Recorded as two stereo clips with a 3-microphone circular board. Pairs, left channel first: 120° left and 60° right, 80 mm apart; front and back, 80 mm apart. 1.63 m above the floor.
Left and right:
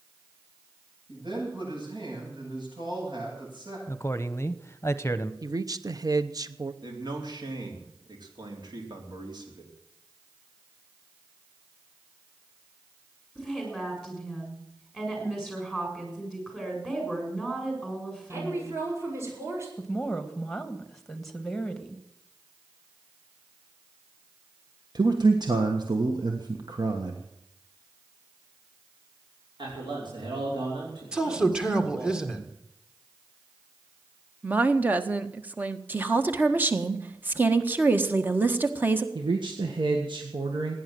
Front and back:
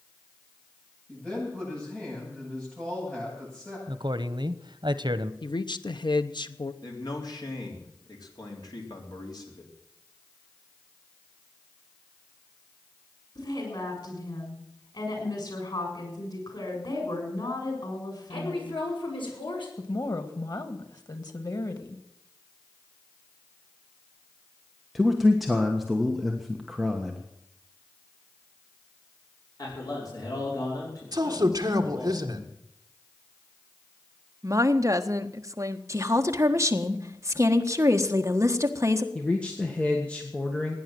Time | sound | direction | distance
1.1 | a man speaking | 80° right | 9 m
3.9 | a man speaking | 175° left | 0.9 m
5.4 | a man speaking | 20° right | 0.9 m
6.8 | a man speaking | 30° right | 4 m
13.3 | a woman speaking | 25° left | 7 m
18.3 | a woman speaking | 5° right | 7 m
19.8 | a woman speaking | 35° left | 1.8 m
24.9 | a man speaking | 90° right | 1.4 m
29.6 | a man speaking | 40° right | 5.5 m
31.1 | a man speaking | 140° right | 1.8 m
34.4 | a woman speaking | 130° right | 1.0 m
35.9 | a woman speaking | 125° right | 1.4 m
39.1 | a man speaking | 75° right | 1.8 m